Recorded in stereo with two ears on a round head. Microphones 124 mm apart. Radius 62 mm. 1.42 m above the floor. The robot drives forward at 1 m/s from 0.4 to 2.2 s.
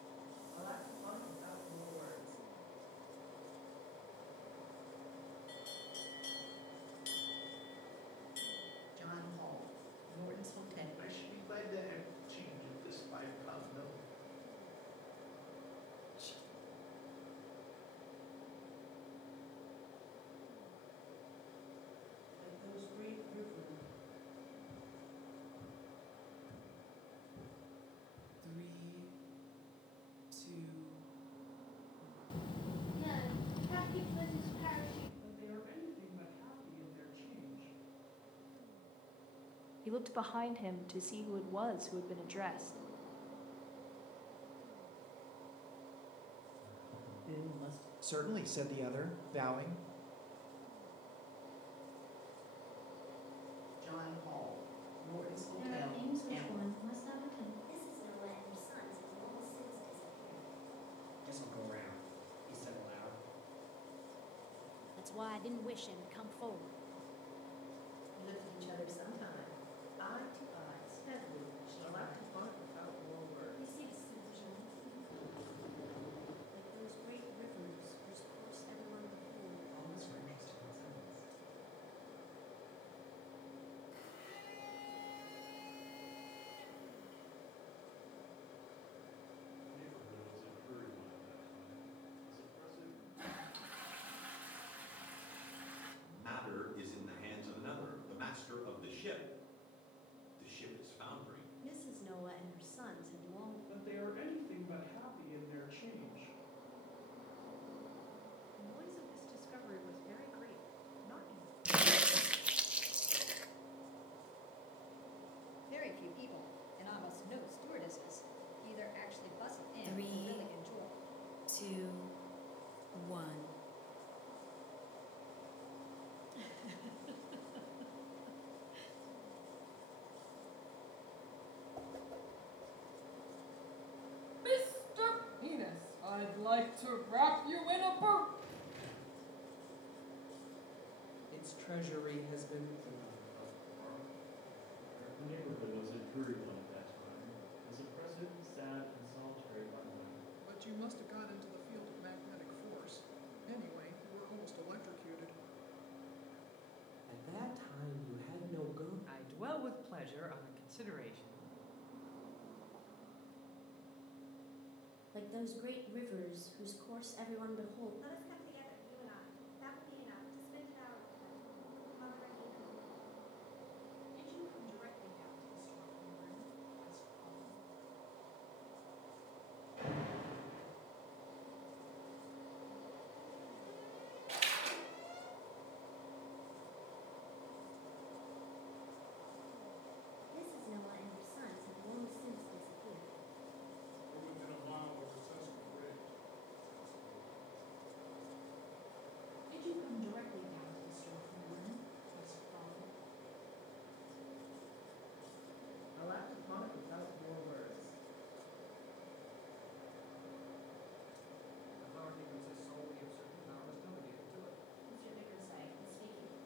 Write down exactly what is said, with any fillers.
Well, that's fun without more words. John Hall, Norton's Lieutenant. I should be glad to have change of this five pound note. Like those great river. Three, two. Yeah, happy with his parachute. But they are anything but happy in their change. He looked behind him to see who it was who had been addressed. Bill must. Certainly, said the other, bowing. John Hall, Norton's Hotel. There are names which one must have a pen. This is no way your sons and all six disappeared. Guess I'll go around, he said aloud. That's why I didn't wish him to come forward. We looked at each other sometime, eye to eye, steadily. She laughed to fun without more words. You see the solution. Like those great rivers whose course everyone before. All this remains to themselves. Neighborhood was in a hurry one at that time. As a president. Matter is in the hands of another, the master of the ship. The ship is foundering. Missus Noah and her sons had long. But they are anything but happy in their change. The noise of this discovery was very great. Not easy. Very few people, and almost no stewardesses, either actually bustled in or really enjoyed. Two, one. Mister Penis, I'd like to wrap you in a burp. Its treasury has been The neighborhood was a dreary one at that time. As a president, sad and solitary by the way. But you must have got into the field of magnetic force. Anyway, you were almost electrocuted. At that time, you had no gun. I dwell with pleasure on the consideration. Like those great rivers whose course everyone beholds. Let us come together, you and I. That would be enough to spend an hour with them. Conquering evil. Did you come directly down to the strong room? asked Paul. Missus Noah and her sons have long since disappeared. Within a mile of the Tuscan Bridge. Did you come directly down to the strong room? asked Paul. I laughed upon it without more words. Authority consists solely of certain powers delegated to it. Mister Bickerside is speaking.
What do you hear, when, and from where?
0.5 s a woman speaking: 30° right (ahead or behind), 5 m; by 2.4 s 45° right (ahead or behind), 4 m
5.5 s a bell: 65° left (ahead or behind), 2 m
9.0 s a woman speaking: 70° right (ahead or behind), 1.8 m
10.9 s a man speaking: 25° left (ahead or behind), 3.5 m
16.2 s whispering: 45° left (ahead or behind), 1.8 m
22.4 s a woman speaking: 65° right (ahead or behind), 2.5 m
23.8 s footsteps: 20° left (ahead or behind), 2.5 m; by 28.3 s 65° left (ahead or behind), 3.5 m
28.4 s a woman speaking: 85° right, 1.1 m
32.3 s a child speaking: 30° left (ahead or behind), 0.6 m
35.2 s a woman speaking: 25° right (ahead or behind), 4.5 m
39.9 s a woman speaking: 10° right (ahead or behind), 0.8 m
46.6 s a man speaking: 45° right (ahead or behind), 0.9 m
48.0 s a man speaking: 30° right (ahead or behind), 1.0 m
53.8 s a woman speaking: 25° right (ahead or behind), 3.5 m
55.6 s a woman speaking: 5° left (ahead or behind), 4 m
57.6 s a woman speaking: 65° left (ahead or behind), 4.5 m
61.2 s a man speaking: 45° right (ahead or behind), 2.5 m
65.0 s a woman speaking: centre (ahead or behind), 0.7 m
68.2 s a woman speaking: 40° left (ahead or behind), 2.5 m
71.8 s a woman speaking: 60° left (ahead or behind), 1.3 m
73.6 s a woman speaking: 35° left (ahead or behind), 2 m
75.1 s boiling: 30° left (ahead or behind), 0.6 m
76.5 s a woman speaking: 20° right (ahead or behind), 1.7 m
79.7 s a woman speaking: 10° left (ahead or behind), 5 m
83.9 s a blender: 65° left (ahead or behind), 2.5 m
89.7 s a man speaking: 30° left (ahead or behind), 3 m
93.2 s a toilet flushing: 10° right (ahead or behind), 0.9 m
96.0 s a man speaking: 10° left (ahead or behind), 3.5 m
101.6 s a woman speaking: 5° left (ahead or behind), 2 m
103.7 s a woman speaking: 55° left (ahead or behind), 4.5 m
108.6 s a woman speaking: 5° left (ahead or behind), 1.2 m
111.7 s a crack: 10° right (ahead or behind), 0.6 m
115.7 s a woman speaking: 50° left (ahead or behind), 1.2 m
119.8 s a woman speaking: 10° left (ahead or behind), 0.8 m
126.2 s a giggle: 50° right (ahead or behind), 1.0 m
131.8 s a whoosh: 25° right (ahead or behind), 1.0 m
134.4 s a shout: 30° right (ahead or behind), 0.5 m
138.4 s a rattle: 45° right (ahead or behind), 4.5 m
141.3 s a woman speaking: 35° left (ahead or behind), 1.4 m
142.8 s a man speaking: 20° right (ahead or behind), 2.5 m
145.2 s a man speaking: 45° right (ahead or behind), 2.5 m
150.4 s a woman speaking: 75° right (ahead or behind), 1.4 m
157.1 s a man speaking: 25° right (ahead or behind), 2 m
159.1 s a man speaking: 5° right (ahead or behind), 1.5 m
165.1 s a woman speaking: 25° right (ahead or behind), 2 m
168.0 s a woman speaking: 25° left (ahead or behind), 2.5 m
174.1 s a woman speaking: 5° left (ahead or behind), 4.5 m
179.8 s an alarm: 45° right (ahead or behind), 4 m
184.3 s a splash: 45° right (ahead or behind), 1.6 m
190.3 s a woman speaking: 70° right (ahead or behind), 1.2 m
194.1 s a man speaking: 85° left, 3 m
199.5 s a woman speaking: 25° right (ahead or behind), 1.3 m
206.0 s a woman speaking: 75° left (ahead or behind), 1.4 m
211.8 s a man speaking: centre (ahead or behind), 4 m
214.9 s a woman speaking: 35° right (ahead or behind), 3 m